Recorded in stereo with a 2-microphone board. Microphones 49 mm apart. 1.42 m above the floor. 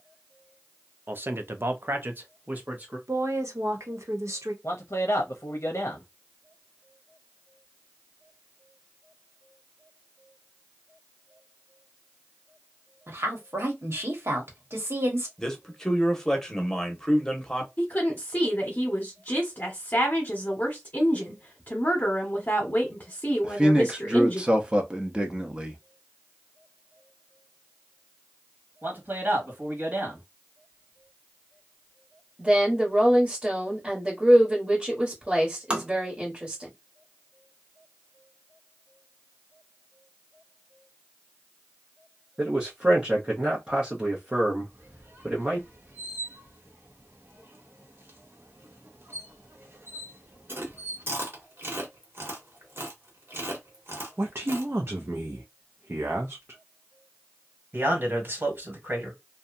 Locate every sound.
1.1 s a man speaking: 45° right (ahead or behind), 0.5 m; by 3.0 s 30° right (ahead or behind), 0.9 m
3.1 s a woman speaking: 85° right, 0.9 m
4.6 s a man speaking: 75° left (ahead or behind), 0.6 m
13.1 s a woman speaking: 60° right (ahead or behind), 1.2 m
15.4 s a man speaking: 10° left (ahead or behind), 0.9 m
17.8 s a woman speaking: 45° left (ahead or behind), 1.0 m
23.4 s a man speaking: 20° right (ahead or behind), 0.7 m
28.8 s a man speaking: 45° right (ahead or behind), 1.7 m
32.4 s a woman speaking: 25° right (ahead or behind), 1.3 m
35.7 s tapping: 20° right (ahead or behind), 0.8 m
42.4 s a man speaking: 25° right (ahead or behind), 0.9 m
44.7 s a squeak: 55° right (ahead or behind), 1.1 m
50.5 s chewing: 55° right (ahead or behind), 1.2 m
54.2 s a man speaking: 55° right (ahead or behind), 0.5 m
57.7 s a man speaking: 45° right (ahead or behind), 1.7 m